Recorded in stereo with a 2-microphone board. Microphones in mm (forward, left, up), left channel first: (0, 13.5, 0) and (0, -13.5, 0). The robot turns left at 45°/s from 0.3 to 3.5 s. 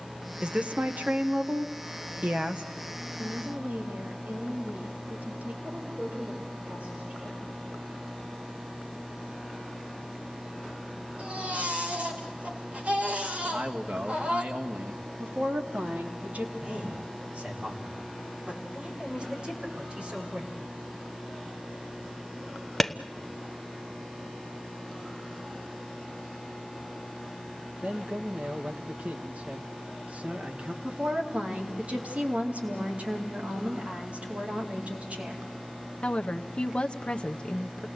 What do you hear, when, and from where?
0.4 s a woman speaking: 40° right, 1.6 m; by 2.6 s 140° right, 1.6 m
3.2 s a woman speaking: 85° right, 2.5 m; by 5.5 s 80° right, 2.5 m
5.6 s a woman speaking: 55° right (ahead or behind), 6.5 m
11.2 s a baby crying: 55° right (ahead or behind), 4.5 m
13.4 s a man speaking: 70° right (ahead or behind), 1.7 m
15.2 s a woman speaking: 80° right, 3 m
16.6 s a man speaking: 50° right (ahead or behind), 6 m
18.7 s a woman speaking: 40° right (ahead or behind), 6.5 m
22.8 s a clap: 5° left (ahead or behind), 1.1 m
27.8 s a man speaking: 60° right (ahead or behind), 2.5 m
30.8 s a woman speaking: 60° right (ahead or behind), 4.5 m
36.0 s a woman speaking: 45° left (ahead or behind), 1.0 m